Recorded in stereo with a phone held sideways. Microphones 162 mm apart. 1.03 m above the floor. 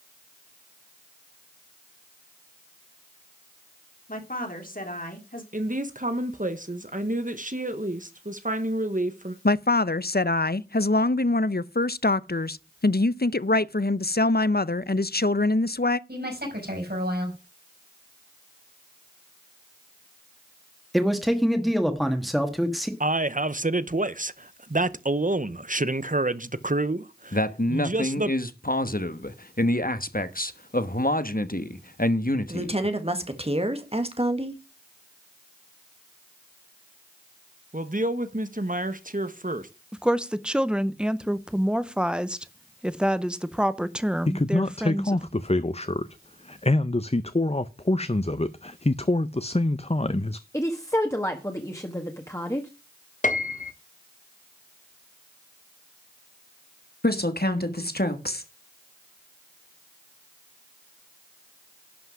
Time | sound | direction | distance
4.1 | a woman speaking | 60° left (ahead or behind) | 3 m
5.5 | a woman speaking | 55° right (ahead or behind) | 1.1 m
9.4 | a woman speaking | 75° left (ahead or behind) | 0.5 m
16.1 | a woman speaking | 90° right | 5.5 m
20.9 | a man speaking | centre (ahead or behind) | 1.3 m
23.0 | a man speaking | 55° right (ahead or behind) | 0.7 m
27.3 | a man speaking | 65° left (ahead or behind) | 1.1 m
32.5 | a woman speaking | 40° right (ahead or behind) | 1.6 m
37.7 | a man speaking | 55° right (ahead or behind) | 1.3 m
39.9 | a woman speaking | 5° right (ahead or behind) | 0.8 m
44.3 | a man speaking | 40° left (ahead or behind) | 0.5 m
50.5 | a woman speaking | 20° left (ahead or behind) | 1.3 m
53.2 | a piano | 55° left (ahead or behind) | 1.0 m
57.0 | a woman speaking | 80° left | 1.6 m